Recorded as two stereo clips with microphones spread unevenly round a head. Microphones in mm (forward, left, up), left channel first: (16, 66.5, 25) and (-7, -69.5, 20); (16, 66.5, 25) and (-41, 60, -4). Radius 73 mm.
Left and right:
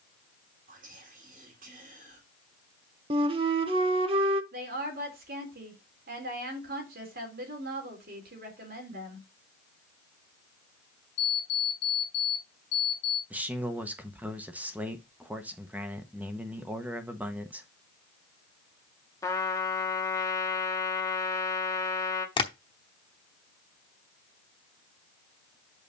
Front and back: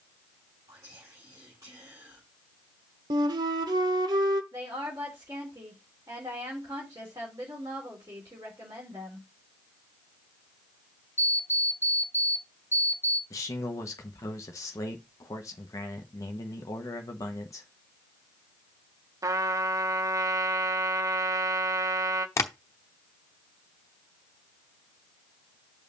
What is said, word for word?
Whatever you do. They are but scanty, and I am conscious have little novelty to recommend them. The shingle was composed of slate, quartz, and granite, named in the order of abundance.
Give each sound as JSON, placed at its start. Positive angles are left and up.
{"t": 0.7, "sound": "whispering", "azimuth_deg": -130, "distance_m": 3.0}
{"t": 3.1, "sound": "a flute", "azimuth_deg": -140, "distance_m": 0.6}
{"t": 4.5, "sound": "a woman speaking", "azimuth_deg": -120, "distance_m": 3.5}
{"t": 11.2, "sound": "an alarm clock", "azimuth_deg": 60, "distance_m": 1.4}
{"t": 13.3, "sound": "a man speaking", "azimuth_deg": -40, "distance_m": 0.9}
{"t": 19.2, "sound": "a trumpet", "azimuth_deg": 150, "distance_m": 0.9}
{"t": 22.4, "sound": "tapping", "azimuth_deg": 20, "distance_m": 0.9}